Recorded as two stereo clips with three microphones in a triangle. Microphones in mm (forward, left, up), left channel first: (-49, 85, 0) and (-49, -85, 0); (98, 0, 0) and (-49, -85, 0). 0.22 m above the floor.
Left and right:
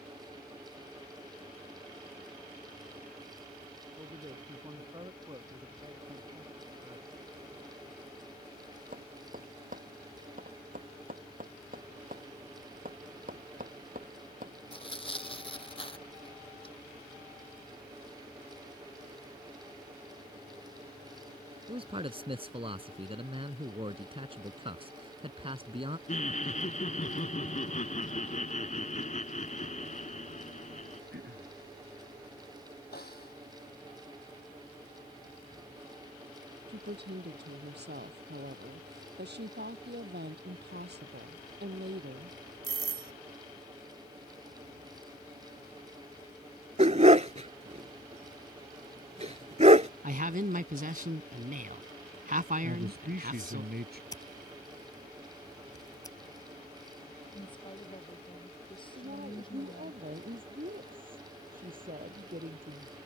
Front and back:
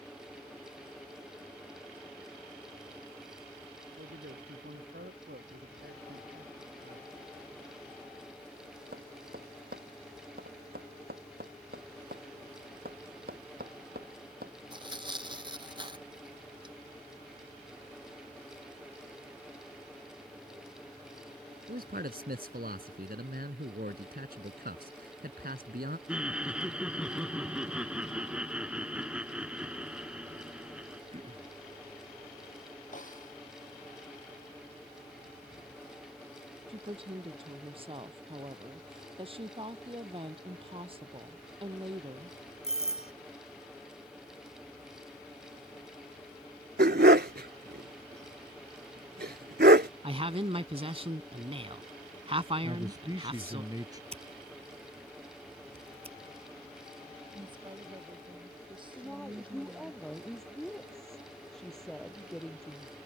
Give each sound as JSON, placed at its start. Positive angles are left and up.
{"t": 4.0, "sound": "a man speaking", "azimuth_deg": -155}
{"t": 8.9, "sound": "tapping", "azimuth_deg": -125}
{"t": 14.7, "sound": "tearing paper", "azimuth_deg": 150}
{"t": 21.7, "sound": "a man speaking", "azimuth_deg": -145}
{"t": 26.1, "sound": "laughter", "azimuth_deg": 125}
{"t": 31.1, "sound": "throat clearing", "azimuth_deg": -100}
{"t": 32.9, "sound": "a snare drum", "azimuth_deg": 70}
{"t": 36.7, "sound": "a woman speaking", "azimuth_deg": -95}
{"t": 42.6, "sound": "a doorbell", "azimuth_deg": 75}
{"t": 46.8, "sound": "a dog barking", "azimuth_deg": -140}
{"t": 50.0, "sound": "a man speaking", "azimuth_deg": -105}
{"t": 52.6, "sound": "a man speaking", "azimuth_deg": -85}
{"t": 54.1, "sound": "scissors", "azimuth_deg": 160}
{"t": 57.3, "sound": "a woman speaking", "azimuth_deg": 150}
{"t": 58.9, "sound": "a woman speaking", "azimuth_deg": -60}